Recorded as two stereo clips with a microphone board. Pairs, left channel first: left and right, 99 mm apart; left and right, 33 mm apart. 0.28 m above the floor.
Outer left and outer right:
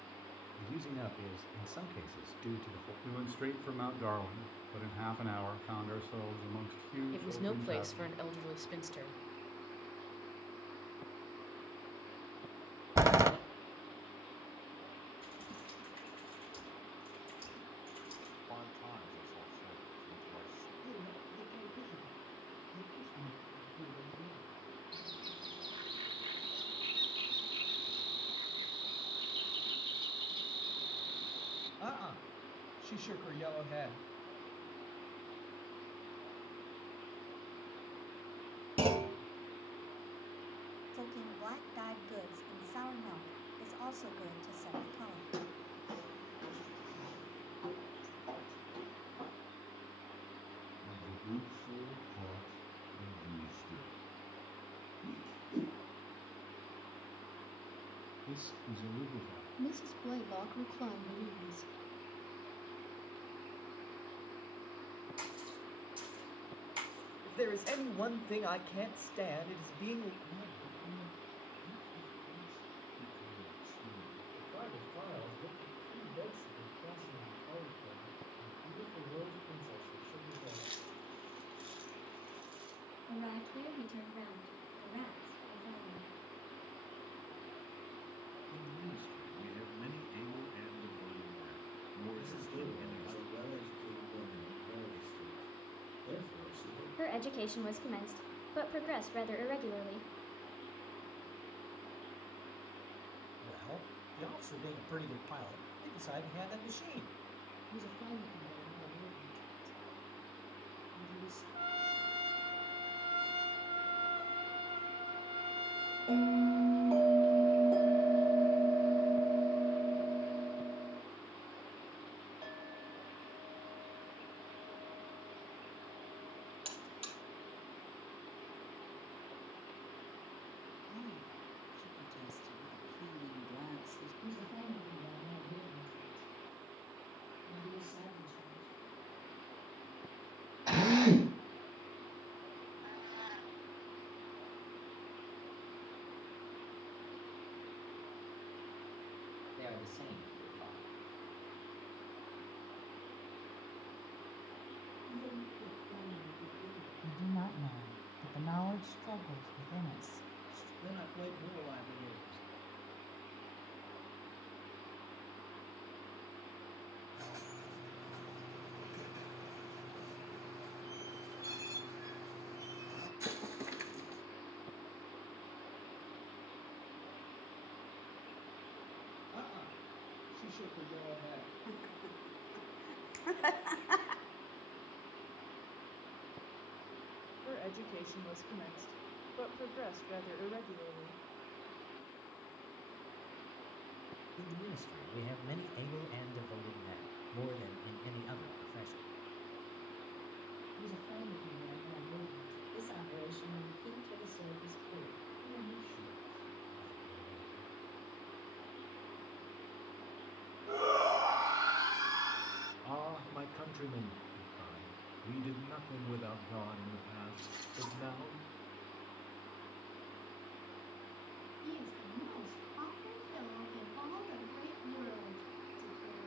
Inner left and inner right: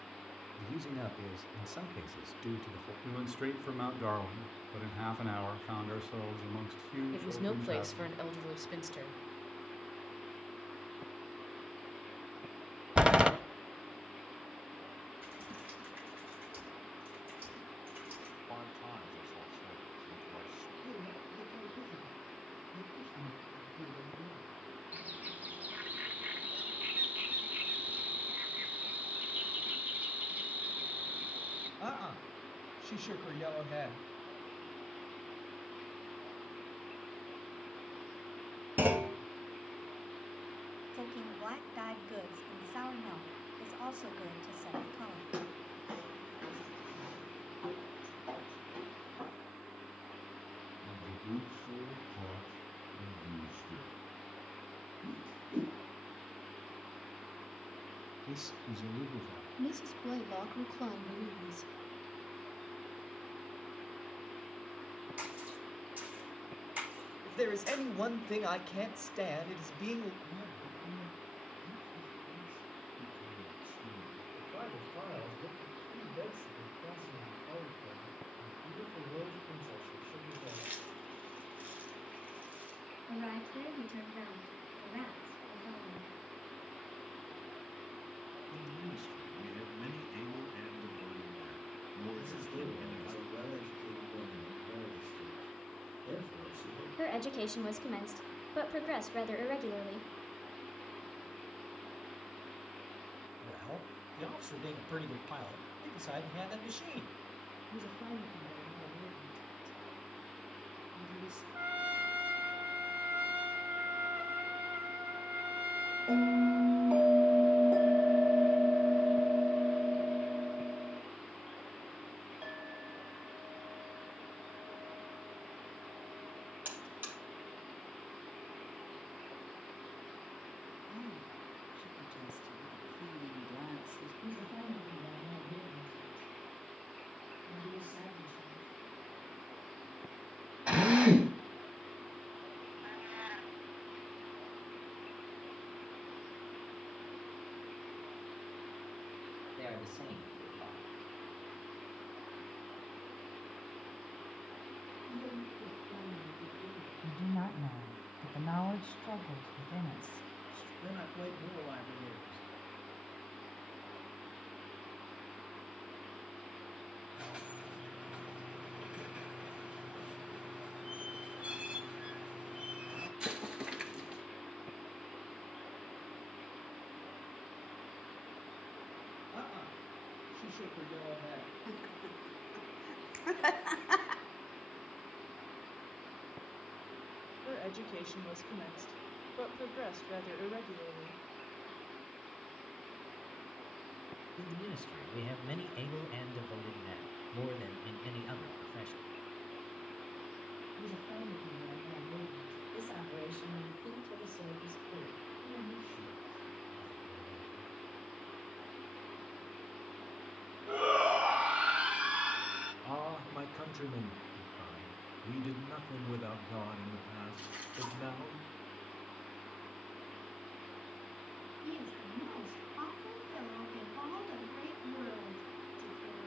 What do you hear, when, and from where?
0.6 s a man speaking: 15° right (ahead or behind), 0.9 m
3.0 s a man speaking: 20° right (ahead or behind), 1.0 m
7.1 s a woman speaking: centre (ahead or behind), 1.0 m
13.0 s a door slam: 35° right (ahead or behind), 0.9 m
15.2 s typing on a keyboard: 70° right (ahead or behind), 5.5 m
18.5 s a man speaking: 25° right (ahead or behind), 1.3 m
20.8 s a man speaking: 40° right (ahead or behind), 8.5 m
24.9 s a bird: 60° right (ahead or behind), 1.3 m
31.8 s a woman speaking: 5° left (ahead or behind), 1.4 m
38.8 s a clunk: 80° right, 1.4 m
40.9 s a woman speaking: 35° right (ahead or behind), 1.2 m
44.7 s footsteps: 35° right (ahead or behind), 8.5 m; by 49.4 s 50° right (ahead or behind), 9.5 m
50.8 s a man speaking: 45° right (ahead or behind), 7 m
55.0 s a whoosh: 50° right (ahead or behind), 4 m
58.3 s a man speaking: 15° right (ahead or behind), 1.3 m
59.6 s a woman speaking: 10° left (ahead or behind), 1.3 m
65.2 s a splash: 60° right (ahead or behind), 9 m
67.2 s a man speaking: 20° left (ahead or behind), 1.0 m
70.2 s a man speaking: 50° right (ahead or behind), 7.5 m
74.3 s a man speaking: 60° right (ahead or behind), 8.5 m
80.3 s chewing: 65° right (ahead or behind), 2.5 m
83.1 s a woman speaking: 70° right (ahead or behind), 4.5 m
88.5 s a man speaking: 20° right (ahead or behind), 1.9 m
92.2 s a man speaking: 60° right (ahead or behind), 6.5 m
97.0 s a woman speaking: 10° left (ahead or behind), 1.0 m
103.4 s a man speaking: 30° right (ahead or behind), 1.5 m
107.7 s a man speaking: 30° right (ahead or behind), 3 m
111.5 s a trumpet: 70° right (ahead or behind), 1.7 m
116.1 s a bell: 75° right (ahead or behind), 4 m
122.4 s a clink: 45° right (ahead or behind), 5.5 m
126.7 s a buzzer: 85° right, 4.5 m
130.9 s a woman speaking: 35° right (ahead or behind), 2 m
134.2 s a man speaking: 65° right (ahead or behind), 4 m
140.7 s a drill: 45° right (ahead or behind), 4.5 m
142.8 s a cat meowing: 50° right (ahead or behind), 0.7 m
149.6 s a man speaking: 20° right (ahead or behind), 3 m
155.1 s a woman speaking: 60° right (ahead or behind), 3 m
157.0 s a woman speaking: 40° left (ahead or behind), 1.4 m
160.8 s a man speaking: 45° right (ahead or behind), 3.5 m
167.1 s a squeak: 35° right (ahead or behind), 1.3 m
173.2 s an explosion: 30° right (ahead or behind), 1.6 m
179.3 s a woman speaking: 65° right (ahead or behind), 4.5 m
181.7 s laughter: 20° left (ahead or behind), 1.8 m
183.1 s a finger snap: 50° right (ahead or behind), 3 m
187.4 s a woman speaking: 20° left (ahead or behind), 0.9 m
194.4 s a man speaking: 30° left (ahead or behind), 1.2 m
200.8 s a man speaking: 50° right (ahead or behind), 7.5 m
202.7 s a woman speaking: 70° right (ahead or behind), 7.5 m
205.4 s a man speaking: 75° right (ahead or behind), 5.5 m
210.7 s a shout: 40° right (ahead or behind), 1.2 m
212.8 s a man speaking: 15° right (ahead or behind), 1.3 m
217.4 s a splash: 55° right (ahead or behind), 3 m
221.6 s a woman speaking: 55° right (ahead or behind), 3.5 m